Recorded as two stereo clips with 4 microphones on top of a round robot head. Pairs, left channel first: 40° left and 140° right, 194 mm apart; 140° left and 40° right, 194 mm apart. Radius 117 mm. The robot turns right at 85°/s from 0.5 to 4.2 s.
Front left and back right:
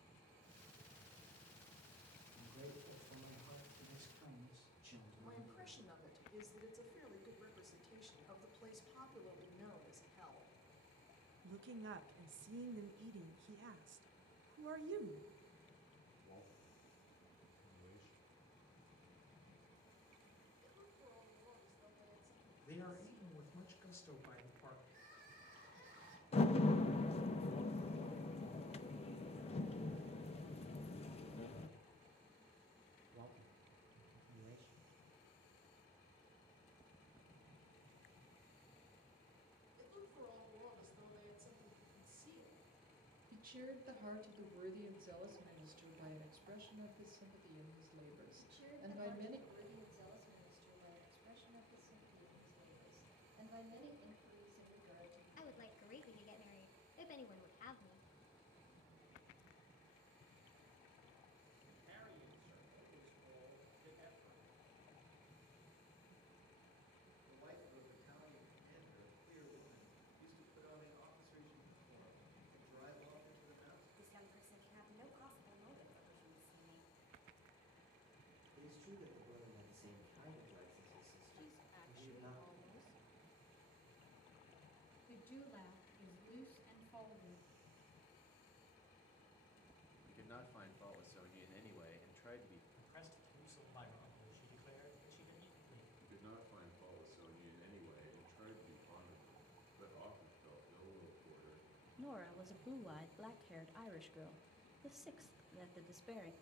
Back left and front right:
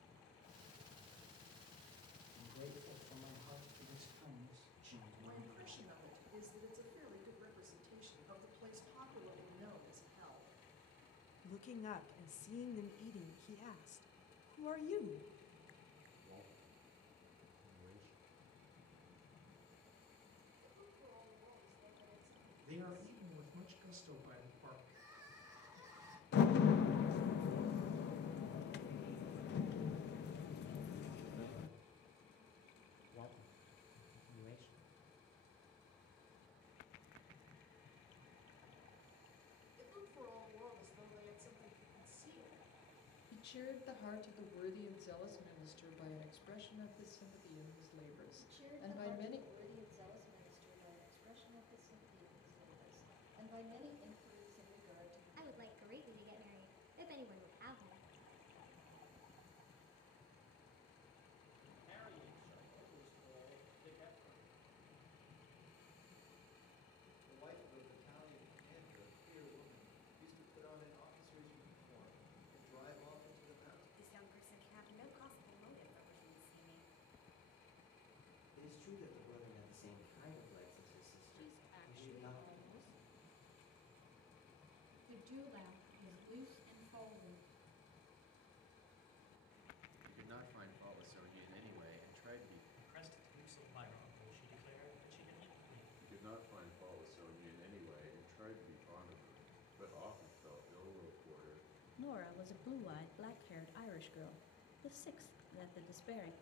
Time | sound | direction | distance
2.4 | a man speaking | 135° left | 2 m
5.2 | a woman speaking | 50° right | 1.8 m
11.4 | a woman speaking | 165° right | 0.6 m
16.2 | a man speaking | 15° right | 2 m
20.6 | a woman speaking | 70° right | 1.6 m
22.6 | a man speaking | 35° right | 1.6 m
24.9 | crying | 110° right | 2.5 m
26.3 | a door slam | 100° left | 0.5 m
33.1 | a man speaking | 175° right | 0.6 m
39.8 | a woman speaking | 120° right | 2.5 m
43.3 | a woman speaking | 175° left | 1.3 m
48.4 | a woman speaking | 100° right | 1.6 m
55.4 | a woman speaking | 5° right | 0.8 m
61.7 | a man speaking | 165° right | 1.1 m
67.3 | a man speaking | 155° right | 3 m
74.0 | a woman speaking | 145° left | 1.9 m
78.6 | a man speaking | 160° left | 1.4 m
81.3 | a woman speaking | 110° left | 0.8 m
85.1 | a woman speaking | 40° right | 1.6 m
90.1 | a man speaking | 40° right | 0.9 m
92.8 | a man speaking | 115° left | 1.8 m
96.0 | a man speaking | 110° right | 2 m
102.0 | a woman speaking | 130° left | 0.8 m